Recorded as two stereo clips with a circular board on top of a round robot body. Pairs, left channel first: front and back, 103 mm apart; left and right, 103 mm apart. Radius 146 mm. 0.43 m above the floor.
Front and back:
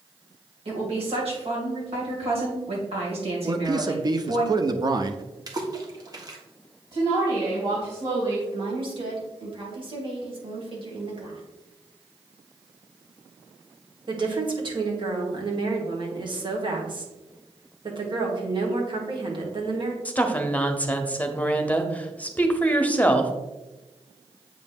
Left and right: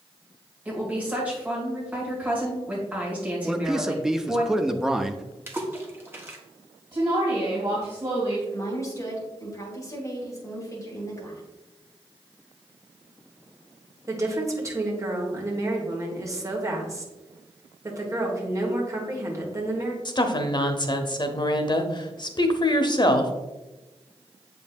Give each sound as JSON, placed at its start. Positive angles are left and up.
{"t": 0.7, "sound": "a woman speaking", "azimuth_deg": -165, "distance_m": 2.5}
{"t": 3.4, "sound": "a man speaking", "azimuth_deg": -170, "distance_m": 0.8}
{"t": 5.5, "sound": "a splash", "azimuth_deg": -150, "distance_m": 1.4}
{"t": 6.9, "sound": "a woman speaking", "azimuth_deg": -135, "distance_m": 3.0}
{"t": 8.5, "sound": "a woman speaking", "azimuth_deg": 145, "distance_m": 2.5}
{"t": 14.1, "sound": "a woman speaking", "azimuth_deg": -145, "distance_m": 1.8}
{"t": 20.1, "sound": "a woman speaking", "azimuth_deg": 70, "distance_m": 1.1}